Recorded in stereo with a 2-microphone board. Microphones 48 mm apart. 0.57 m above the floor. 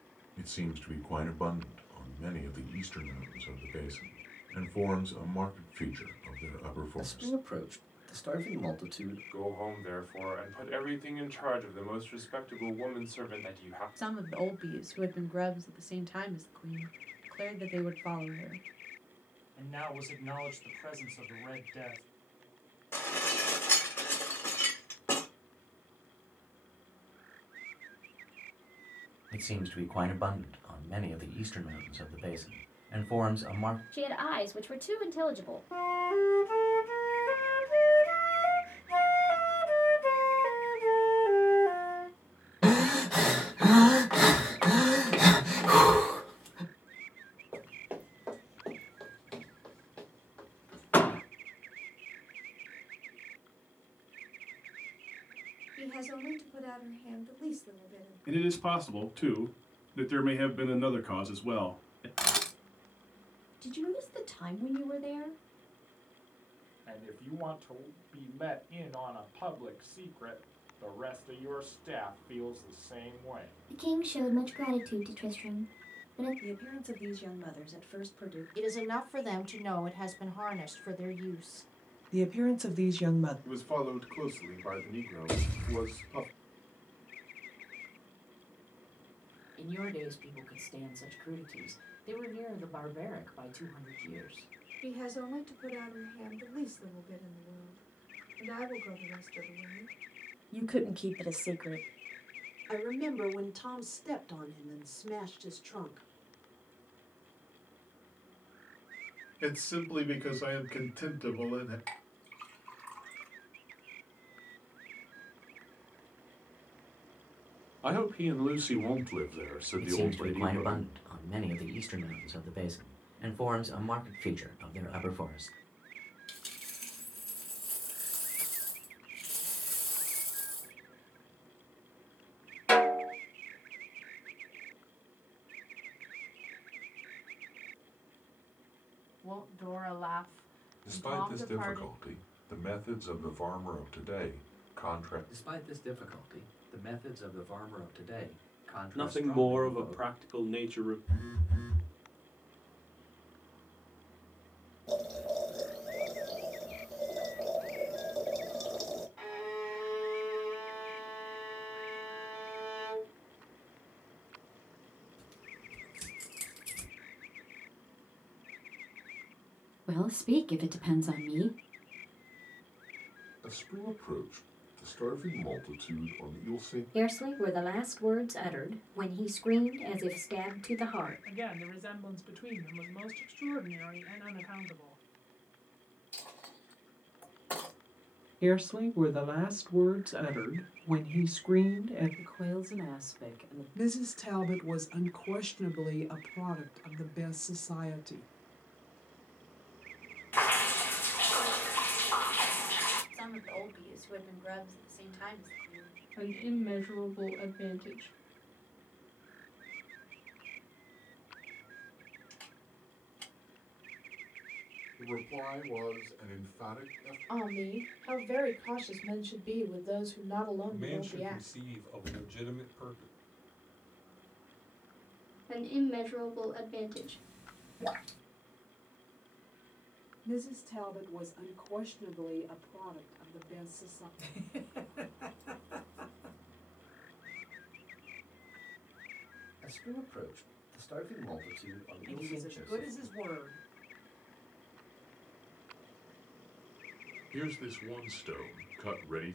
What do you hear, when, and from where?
0.4 s a man speaking: 25° left (ahead or behind), 1.2 m
7.0 s a man speaking: 10° right (ahead or behind), 0.8 m
9.3 s a man speaking: 20° left (ahead or behind), 1.4 m
14.0 s a woman speaking: 15° right (ahead or behind), 0.6 m
19.6 s a man speaking: 20° left (ahead or behind), 1.2 m
22.9 s dishes clattering: 55° left (ahead or behind), 1.0 m
29.3 s a man speaking: 30° right (ahead or behind), 1.2 m
33.9 s a woman speaking: 35° left (ahead or behind), 0.8 m
35.7 s a flute: 50° left (ahead or behind), 0.6 m
42.6 s breathing: 5° left (ahead or behind), 1.3 m
47.5 s footsteps: 40° right (ahead or behind), 0.7 m; by 51.3 s 30° left (ahead or behind), 1.8 m
50.9 s a door slam: 40° left (ahead or behind), 0.5 m
55.8 s a woman speaking: 5° right (ahead or behind), 1.3 m
58.3 s a man speaking: centre (ahead or behind), 1.0 m
62.2 s a camera shutter: 15° left (ahead or behind), 0.6 m
63.6 s a woman speaking: 15° left (ahead or behind), 1.0 m
66.9 s a man speaking: 25° right (ahead or behind), 1.1 m
73.7 s a woman speaking: 20° right (ahead or behind), 1.3 m
76.4 s a woman speaking: 25° left (ahead or behind), 1.2 m
78.5 s a woman speaking: centre (ahead or behind), 0.6 m
82.1 s a woman speaking: 10° right (ahead or behind), 0.6 m
83.5 s a man speaking: 15° left (ahead or behind), 1.4 m
85.3 s a pop: 30° left (ahead or behind), 1.3 m
89.6 s a man speaking: 25° left (ahead or behind), 1.3 m
94.8 s a woman speaking: 20° left (ahead or behind), 1.6 m
100.5 s a woman speaking: 20° right (ahead or behind), 0.7 m
102.7 s a woman speaking: 5° left (ahead or behind), 1.4 m
109.4 s a man speaking: 40° left (ahead or behind), 1.2 m
111.9 s a clink: 20° left (ahead or behind), 1.8 m
117.8 s a man speaking: 35° right (ahead or behind), 0.8 m
119.8 s a man speaking: 20° right (ahead or behind), 1.1 m
126.3 s a dropped coin: 5° left (ahead or behind), 1.1 m
132.7 s a snare drum: 30° left (ahead or behind), 2.0 m
139.2 s a woman speaking: 35° left (ahead or behind), 1.7 m
140.8 s a man speaking: 50° left (ahead or behind), 1.1 m
145.3 s a man speaking: 5° left (ahead or behind), 1.6 m
148.9 s a man speaking: 15° right (ahead or behind), 0.8 m
151.1 s a phone buzzing: 30° left (ahead or behind), 2.0 m
154.9 s boiling: 5° left (ahead or behind), 1.0 m
159.2 s a violin: 5° left (ahead or behind), 1.7 m
165.2 s tearing paper: 5° right (ahead or behind), 2 m
169.9 s a woman speaking: 25° right (ahead or behind), 0.7 m
173.4 s a man speaking: 45° left (ahead or behind), 1.6 m
176.9 s a woman speaking: 5° right (ahead or behind), 1.2 m
181.3 s a woman speaking: 25° left (ahead or behind), 0.9 m
186.1 s a dropped coin: 35° left (ahead or behind), 1.9 m
188.4 s a woman speaking: 25° right (ahead or behind), 0.7 m
192.2 s a woman speaking: 20° right (ahead or behind), 0.9 m
193.8 s a woman speaking: 10° left (ahead or behind), 0.7 m
200.3 s dripping: 45° left (ahead or behind), 0.6 m
203.1 s a woman speaking: 30° left (ahead or behind), 2.0 m
206.2 s a woman speaking: 35° left (ahead or behind), 1.7 m
212.3 s a camera shutter: 25° left (ahead or behind), 1.8 m
215.0 s a man speaking: 30° left (ahead or behind), 2 m
217.3 s a woman speaking: centre (ahead or behind), 1.9 m
220.7 s a man speaking: centre (ahead or behind), 1.9 m
222.0 s a thud: 45° left (ahead or behind), 1.3 m
225.5 s a woman speaking: 10° left (ahead or behind), 1.7 m
227.0 s a pop: 10° right (ahead or behind), 2 m
230.2 s a woman speaking: 15° left (ahead or behind), 1.3 m
234.2 s a giggle: 35° left (ahead or behind), 1.2 m
239.6 s a man speaking: 40° left (ahead or behind), 1.4 m
242.1 s a woman speaking: 10° left (ahead or behind), 1.3 m
247.3 s a man speaking: 15° right (ahead or behind), 1.0 m